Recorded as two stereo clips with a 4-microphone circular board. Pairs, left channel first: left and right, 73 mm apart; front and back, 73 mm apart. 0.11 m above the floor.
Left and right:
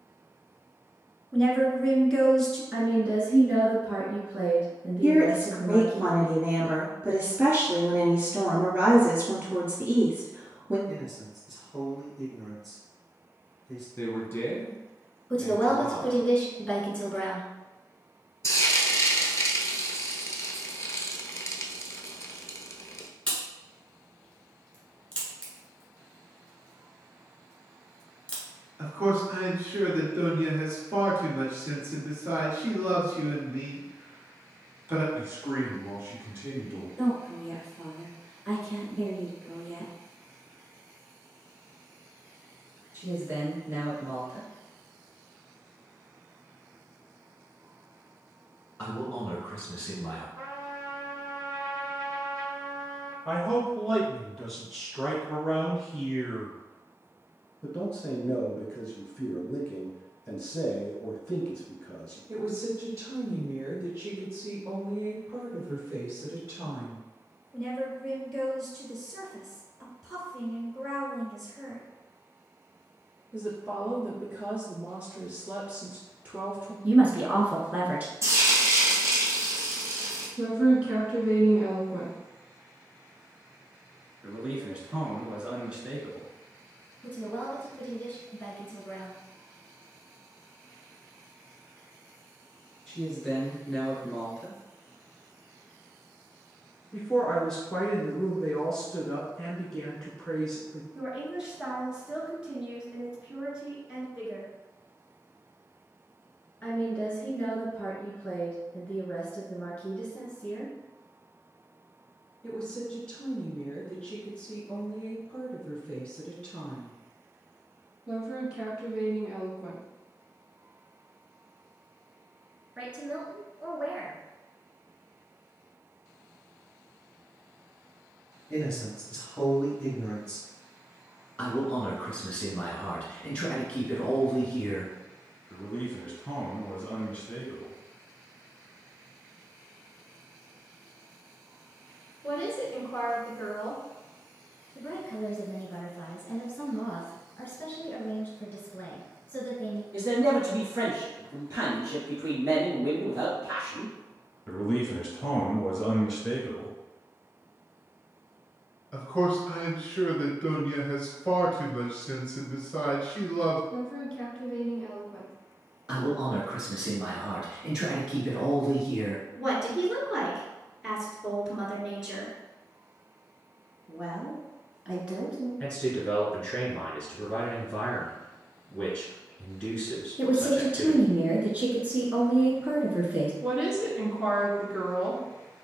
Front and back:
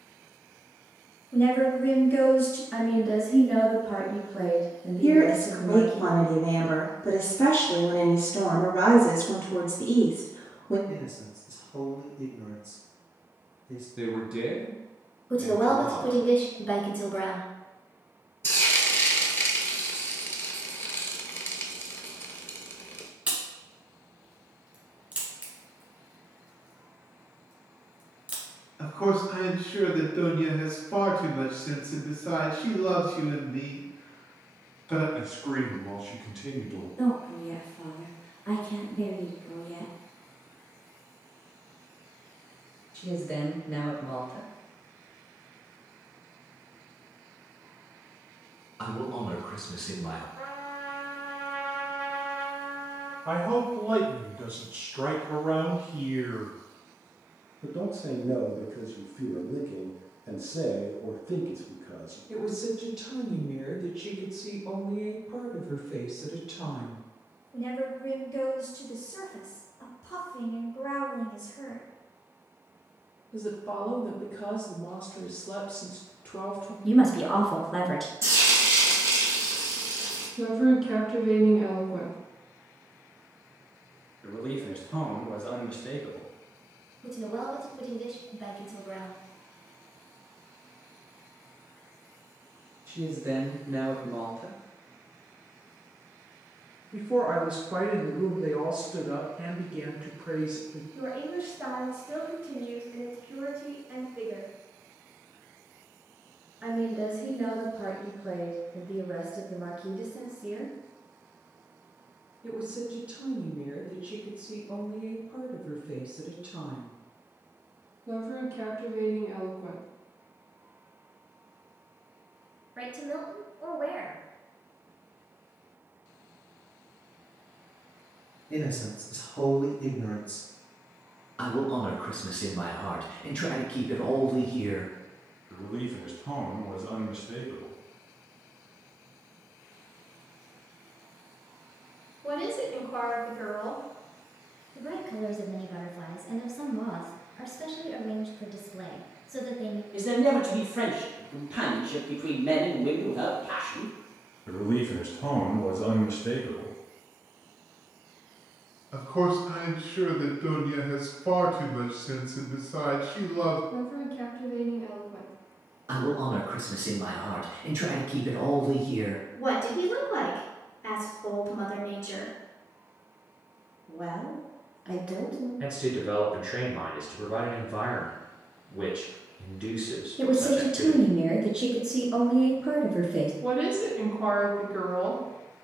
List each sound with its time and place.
1.3 s a woman speaking: 10° left, 1.2 m
2.7 s a woman speaking: 100° right, 1.3 m
5.0 s a woman speaking: 30° right, 1.9 m
10.9 s a man speaking: straight behind, 1.8 m
14.0 s a man speaking: 115° left, 1.3 m
15.3 s a woman speaking: 35° left, 1.2 m
18.4 s frying: 50° left, 0.7 m
23.3 s a crack: 140° left, 1.3 m
28.8 s a man speaking: 60° right, 1.6 m
35.1 s a man speaking: 100° right, 1.7 m
37.0 s a woman speaking: 10° left, 1.8 m
42.9 s a man speaking: 70° right, 1.8 m
48.8 s a man speaking: 70° left, 1.2 m
50.4 s a trumpet: 125° right, 1.5 m
53.2 s a man speaking: straight behind, 1.9 m
57.6 s a man speaking: 165° left, 1.7 m
62.3 s a woman speaking: 105° right, 1.9 m
67.5 s a woman speaking: straight ahead, 1.5 m
73.3 s a woman speaking: 45° right, 1.6 m
76.8 s a woman speaking: 85° right, 1.1 m
78.2 s frying: 135° right, 1.2 m
80.4 s a woman speaking: 110° right, 1.1 m
84.2 s a man speaking: 40° right, 1.1 m
87.0 s a woman speaking: 100° left, 1.3 m
92.9 s a man speaking: 175° left, 1.8 m
96.9 s a woman speaking: 155° left, 1.1 m
101.0 s a woman speaking: 160° right, 1.5 m
106.6 s a woman speaking: 130° left, 1.4 m
112.4 s a woman speaking: 140° left, 1.6 m
118.1 s a woman speaking: 165° right, 1.9 m
122.8 s a woman speaking: 145° right, 1.1 m
128.5 s a man speaking: 30° left, 1.6 m
131.4 s a man speaking: 40° left, 1.5 m
135.5 s a man speaking: 115° left, 1.5 m
142.2 s a woman speaking: 60° left, 1.1 m
144.8 s a woman speaking: 85° left, 1.2 m
149.9 s a man speaking: 130° right, 1.6 m
154.5 s a man speaking: 5° left, 1.7 m
158.9 s a man speaking: 140° left, 1.2 m
163.7 s a woman speaking: 25° left, 1.4 m
165.9 s a man speaking: 165° right, 1.7 m
169.4 s a woman speaking: 15° right, 1.4 m
173.9 s a woman speaking: 140° right, 1.4 m
175.6 s a man speaking: 140° left, 1.7 m
180.2 s a woman speaking: 120° right, 1.1 m
183.4 s a woman speaking: 155° right, 1.1 m